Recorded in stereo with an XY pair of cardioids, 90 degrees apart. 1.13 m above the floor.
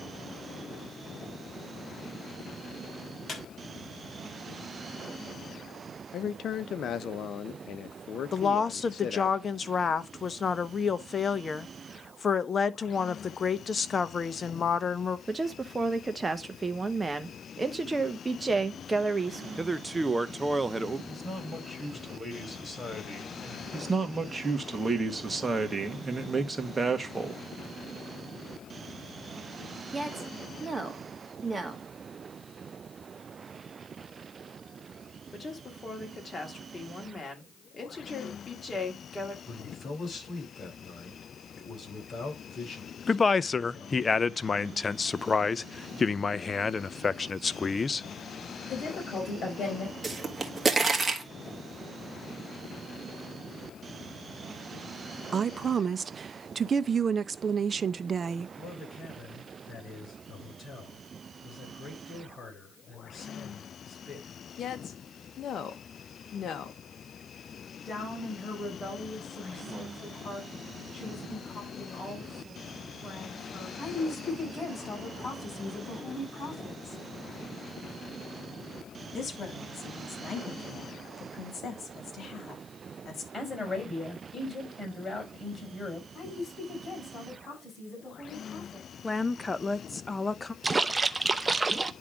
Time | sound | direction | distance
3.3 | a squeak | 40° left | 6.5 m
6.1 | a man speaking | 65° left | 0.9 m
8.3 | a woman speaking | 35° left | 0.9 m
15.3 | a woman speaking | 30° right | 0.8 m
19.6 | a man speaking | 30° right | 0.7 m
21.1 | a man speaking | 15° left | 4 m
23.7 | a man speaking | 30° right | 1.6 m
29.9 | a woman speaking | 35° right | 1.7 m
35.3 | a woman speaking | 30° left | 3 m
39.5 | a man speaking | 35° left | 8 m
43.1 | a man speaking | 30° left | 0.5 m
48.7 | a woman speaking | 55° left | 4.5 m
50.0 | a pop | 35° right | 1.7 m
55.3 | a woman speaking | 50° right | 0.6 m
58.6 | a man speaking | 30° left | 9 m
64.6 | a woman speaking | 60° left | 0.9 m
67.8 | a woman speaking | 50° left | 5 m
73.8 | a woman speaking | 35° left | 8 m
79.1 | a woman speaking | 55° left | 3 m
83.3 | a woman speaking | 25° left | 5.5 m
86.1 | a woman speaking | 50° left | 5 m
89.0 | a woman speaking | 20° left | 0.8 m
90.6 | a splash | 30° right | 0.7 m